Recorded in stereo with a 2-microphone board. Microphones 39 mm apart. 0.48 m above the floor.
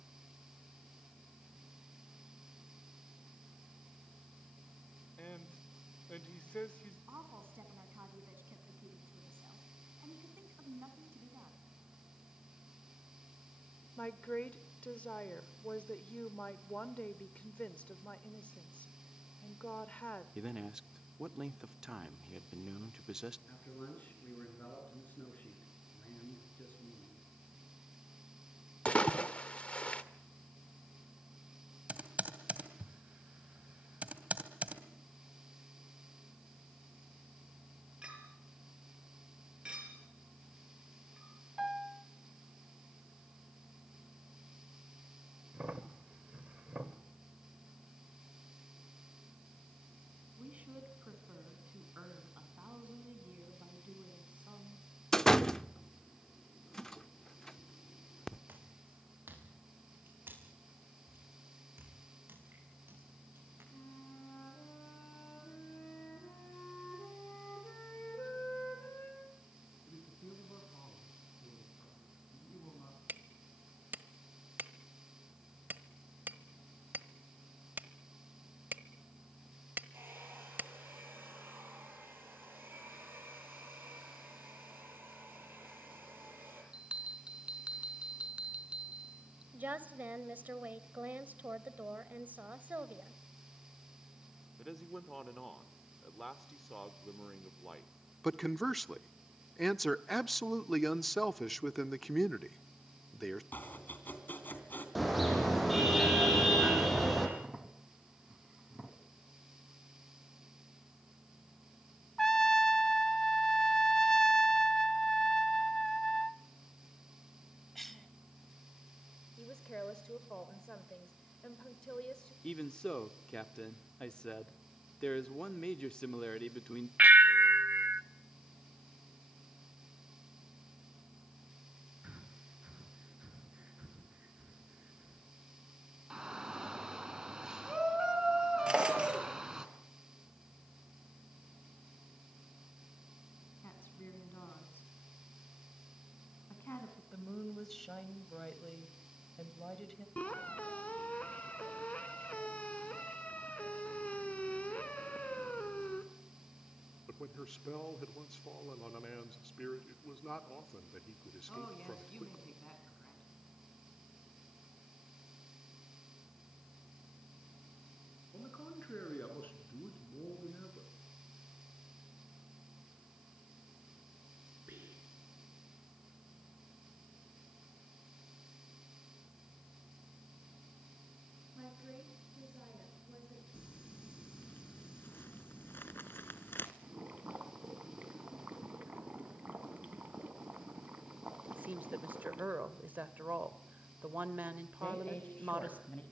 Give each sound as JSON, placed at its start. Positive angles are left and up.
{"t": 5.2, "sound": "a man speaking", "side_deg": 35, "distance_m": 1.7}
{"t": 7.1, "sound": "a woman speaking", "side_deg": -75, "distance_m": 4.0}
{"t": 14.0, "sound": "a woman speaking", "side_deg": 40, "distance_m": 1.5}
{"t": 20.4, "sound": "a man speaking", "side_deg": -15, "distance_m": 0.8}
{"t": 23.5, "sound": "a man speaking", "side_deg": 50, "distance_m": 8.0}
{"t": 28.9, "sound": "a splash", "side_deg": 35, "distance_m": 1.6}
{"t": 31.9, "sound": "typing on a keyboard", "side_deg": -40, "distance_m": 2.5}
{"t": 38.0, "sound": "a clink", "side_deg": -25, "distance_m": 6.5}
{"t": 41.6, "sound": "a piano", "side_deg": -10, "distance_m": 1.7}
{"t": 45.5, "sound": "a crack", "side_deg": -35, "distance_m": 2.0}
{"t": 50.4, "sound": "a woman speaking", "side_deg": -40, "distance_m": 5.0}
{"t": 55.1, "sound": "a door slam", "side_deg": 15, "distance_m": 0.6}
{"t": 58.5, "sound": "footsteps", "side_deg": -60, "distance_m": 7.0}
{"t": 63.7, "sound": "a flute", "side_deg": 65, "distance_m": 7.5}
{"t": 69.9, "sound": "a man speaking", "side_deg": 60, "distance_m": 5.0}
{"t": 73.1, "sound": "hammering", "side_deg": -60, "distance_m": 1.2}
{"t": 79.9, "sound": "a hair dryer", "side_deg": -85, "distance_m": 7.5}
{"t": 86.7, "sound": "a bell", "side_deg": -30, "distance_m": 5.5}
{"t": 89.5, "sound": "a woman speaking", "side_deg": -50, "distance_m": 2.0}
{"t": 94.6, "sound": "a man speaking", "side_deg": 5, "distance_m": 1.1}
{"t": 98.2, "sound": "a man speaking", "side_deg": 5, "distance_m": 0.8}
{"t": 103.5, "sound": "chopping", "side_deg": 60, "distance_m": 3.5}
{"t": 105.0, "sound": "a car horn", "side_deg": 0, "distance_m": 8.5}
{"t": 107.4, "sound": "a crack", "side_deg": -15, "distance_m": 3.0}
{"t": 112.2, "sound": "a trumpet", "side_deg": 15, "distance_m": 0.6}
{"t": 117.8, "sound": "a cough", "side_deg": 5, "distance_m": 2.0}
{"t": 119.4, "sound": "a woman speaking", "side_deg": 20, "distance_m": 1.6}
{"t": 122.4, "sound": "a man speaking", "side_deg": 25, "distance_m": 1.0}
{"t": 127.0, "sound": "a bell", "side_deg": -50, "distance_m": 0.6}
{"t": 132.0, "sound": "breathing", "side_deg": -40, "distance_m": 5.0}
{"t": 136.1, "sound": "a shout", "side_deg": -20, "distance_m": 4.5}
{"t": 138.7, "sound": "a drawer", "side_deg": -25, "distance_m": 4.0}
{"t": 143.6, "sound": "a woman speaking", "side_deg": 70, "distance_m": 5.5}
{"t": 147.1, "sound": "a woman speaking", "side_deg": 10, "distance_m": 2.0}
{"t": 150.2, "sound": "a squeak", "side_deg": 40, "distance_m": 2.0}
{"t": 157.1, "sound": "a man speaking", "side_deg": 10, "distance_m": 1.4}
{"t": 161.5, "sound": "a man speaking", "side_deg": 20, "distance_m": 5.5}
{"t": 168.3, "sound": "a man speaking", "side_deg": 55, "distance_m": 5.0}
{"t": 174.7, "sound": "whispering", "side_deg": -80, "distance_m": 8.5}
{"t": 181.6, "sound": "a woman speaking", "side_deg": -25, "distance_m": 8.5}
{"t": 183.5, "sound": "crumpling", "side_deg": 80, "distance_m": 1.5}
{"t": 186.8, "sound": "boiling", "side_deg": -50, "distance_m": 3.0}
{"t": 191.4, "sound": "a woman speaking", "side_deg": -55, "distance_m": 1.6}
{"t": 194.8, "sound": "a woman speaking", "side_deg": 50, "distance_m": 4.0}